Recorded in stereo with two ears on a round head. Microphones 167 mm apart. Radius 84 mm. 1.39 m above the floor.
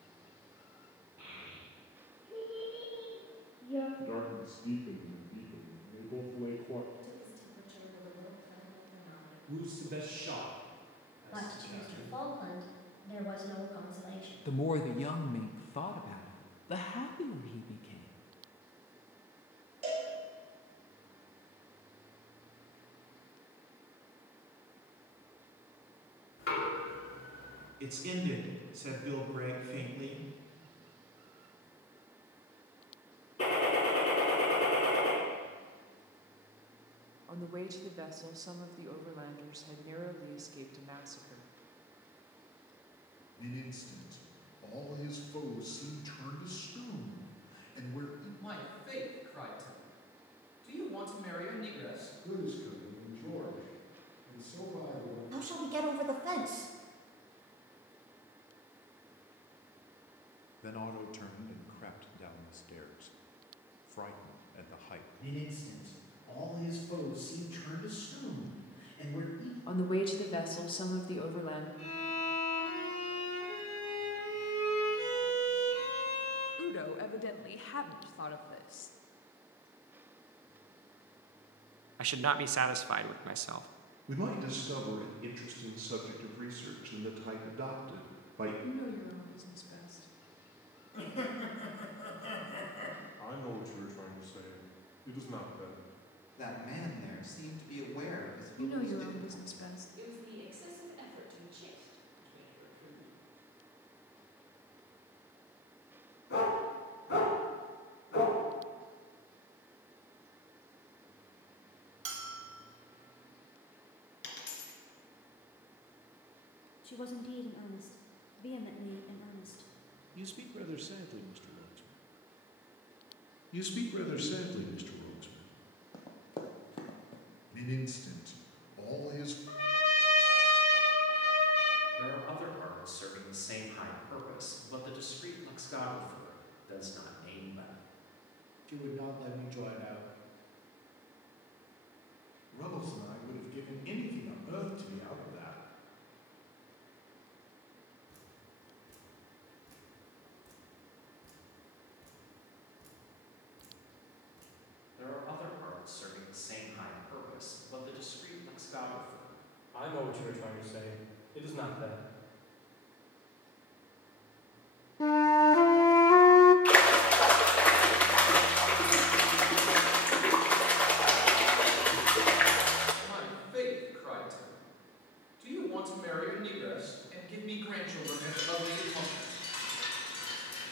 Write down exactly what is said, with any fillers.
Yeah. Darkness deepened and deepened, and they both lay quiet. Who's the best shot? But to Mister Falkland, there was no consolation. The more the young mink thought about it, the happier he became. It's ended, said Bill Gregg faintly. On the way to the vessel, some of the overlanders had narrowly escaped a massacre. In an instant, all his foes seemed turned to stone, and where my faith, cried Tubby. Do you want to marry a negress? Good is good, and George. And so I will. How shall we get over the fence? Then Otto turned and crept down the stairs, frightened at the height. In an instant, all his foes seemed turned to stone, and were eaten. On the way to the vessel, some of the overland. Udo evidently hadn't thought of this. I should not be satisfied with myself. We might discover an interesting subject of research in the type adopted by. You know your own business best. I know what you were trying to say. It is not that. That man there seemed to be aware of his. You know your own business best. It was the excessive effort to chase between your food. She was indeed in earnest, vehemently in earnest. You speak rather sadly, Mister Rhodes. You speak rather sadly, Mister Rhodes. In an instant, all his. There are other arts serving the same high purpose, but the discreet lexicographer does not name them. You would not let me join out. Ruggles and I would have given anything on earth to be out of that. There are other arts serving the same high purpose, but the discreet lexicographer. I know what you were trying to say. It is not that. My faith, cried Tim. Do you want to marry a negress and give me grandchildren as ugly as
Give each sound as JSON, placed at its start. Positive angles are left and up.
{"t": 1.2, "sound": "a child speaking", "side_deg": -15, "distance_m": 3.0}
{"t": 4.0, "sound": "a man speaking", "side_deg": 25, "distance_m": 1.4}
{"t": 6.9, "sound": "a woman speaking", "side_deg": 35, "distance_m": 4.5}
{"t": 9.5, "sound": "a man speaking", "side_deg": -50, "distance_m": 1.8}
{"t": 11.3, "sound": "a woman speaking", "side_deg": 25, "distance_m": 5.5}
{"t": 14.4, "sound": "a woman speaking", "side_deg": 35, "distance_m": 0.6}
{"t": 19.8, "sound": "a cowbell", "side_deg": -35, "distance_m": 4.0}
{"t": 26.4, "sound": "knocking", "side_deg": 55, "distance_m": 2.0}
{"t": 27.8, "sound": "a man speaking", "side_deg": -55, "distance_m": 3.0}
{"t": 33.4, "sound": "a gunshot", "side_deg": 35, "distance_m": 5.0}
{"t": 37.3, "sound": "a woman speaking", "side_deg": -20, "distance_m": 0.9}
{"t": 43.4, "sound": "a man speaking", "side_deg": 20, "distance_m": 2.0}
{"t": 48.4, "sound": "a man speaking", "side_deg": 15, "distance_m": 3.5}
{"t": 52.2, "sound": "a man speaking", "side_deg": 10, "distance_m": 5.5}
{"t": 55.3, "sound": "a woman speaking", "side_deg": -15, "distance_m": 1.0}
{"t": 60.6, "sound": "a man speaking", "side_deg": 40, "distance_m": 1.0}
{"t": 65.2, "sound": "a man speaking", "side_deg": 40, "distance_m": 3.5}
{"t": 69.7, "sound": "a woman speaking", "side_deg": 25, "distance_m": 1.4}
{"t": 71.8, "sound": "a violin", "side_deg": 30, "distance_m": 3.0}
{"t": 76.6, "sound": "a woman speaking", "side_deg": 65, "distance_m": 0.9}
{"t": 82.0, "sound": "a man speaking", "side_deg": -80, "distance_m": 0.6}
{"t": 84.1, "sound": "a man speaking", "side_deg": -45, "distance_m": 1.2}
{"t": 88.6, "sound": "a woman speaking", "side_deg": 55, "distance_m": 1.9}
{"t": 90.9, "sound": "laughter", "side_deg": 30, "distance_m": 2.0}
{"t": 93.2, "sound": "a man speaking", "side_deg": 20, "distance_m": 1.9}
{"t": 96.4, "sound": "a man speaking", "side_deg": 40, "distance_m": 2.5}
{"t": 98.6, "sound": "a woman speaking", "side_deg": 85, "distance_m": 1.6}
{"t": 100.0, "sound": "a woman speaking", "side_deg": -30, "distance_m": 5.0}
{"t": 106.3, "sound": "a dog barking", "side_deg": 65, "distance_m": 3.0}
{"t": 112.0, "sound": "a bell", "side_deg": -35, "distance_m": 1.8}
{"t": 114.2, "sound": "a dropped coin", "side_deg": 60, "distance_m": 2.5}
{"t": 116.8, "sound": "a woman speaking", "side_deg": 30, "distance_m": 0.6}
{"t": 120.2, "sound": "a man speaking", "side_deg": -35, "distance_m": 1.0}
{"t": 123.5, "sound": "a man speaking", "side_deg": 65, "distance_m": 1.6}
{"t": 125.9, "sound": "running footsteps", "side_deg": 15, "distance_m": 1.6}
{"t": 127.5, "sound": "a man speaking", "side_deg": 60, "distance_m": 1.7}
{"t": 129.5, "sound": "a trumpet", "side_deg": 35, "distance_m": 1.4}
{"t": 132.0, "sound": "a man speaking", "side_deg": 60, "distance_m": 3.0}
{"t": 138.7, "sound": "a man speaking", "side_deg": -40, "distance_m": 2.0}
{"t": 142.5, "sound": "a man speaking", "side_deg": 35, "distance_m": 2.5}
{"t": 148.1, "sound": "dripping", "side_deg": -20, "distance_m": 2.5}
{"t": 155.0, "sound": "a man speaking", "side_deg": 60, "distance_m": 5.0}
{"t": 159.7, "sound": "a man speaking", "side_deg": 35, "distance_m": 6.0}
{"t": 165.0, "sound": "a flute", "side_deg": 20, "distance_m": 0.5}
{"t": 166.7, "sound": "a splash", "side_deg": 10, "distance_m": 0.8}
{"t": 173.0, "sound": "a man speaking", "side_deg": 0, "distance_m": 5.5}
{"t": 178.0, "sound": "a chime", "side_deg": 30, "distance_m": 2.5}